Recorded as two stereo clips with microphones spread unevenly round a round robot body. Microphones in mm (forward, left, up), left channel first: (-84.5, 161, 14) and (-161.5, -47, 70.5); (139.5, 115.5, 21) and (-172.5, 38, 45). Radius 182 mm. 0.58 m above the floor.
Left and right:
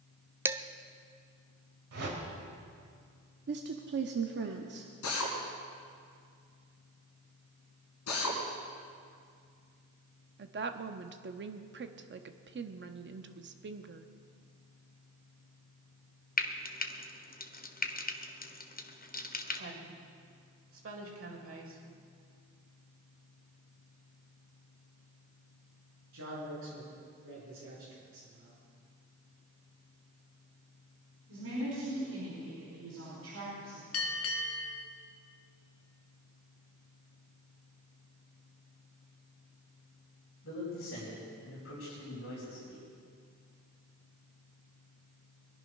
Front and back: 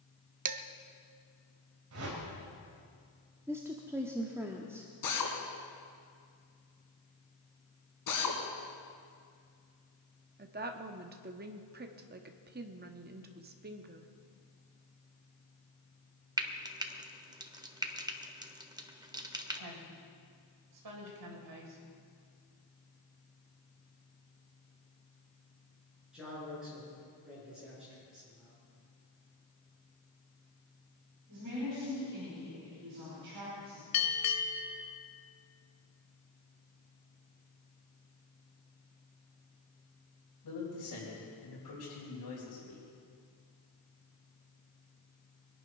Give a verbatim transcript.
This took place in France. At that moment, the ring pricked like a pin running into his finger. Ten. Spanish counterpart. John works with make the sound check somehow. His manner seemed to indicate that he was on the track of something. Philip descended and approached me noiselessly.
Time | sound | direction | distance
0.5 | dishes clattering | 165° left | 1.0 m
1.9 | a whoosh | 115° right | 3 m
3.5 | a woman speaking | 80° right | 0.8 m
5.0 | a drill | 40° left | 3 m
10.4 | a woman speaking | 120° right | 1.0 m
16.4 | frying | 115° left | 1.4 m
19.5 | a woman speaking | 135° right | 3.5 m
26.1 | a man speaking | 80° right | 6.5 m
31.3 | a woman speaking | 120° right | 5 m
33.9 | a bell | 55° left | 1.4 m
40.4 | a man speaking | 35° left | 4 m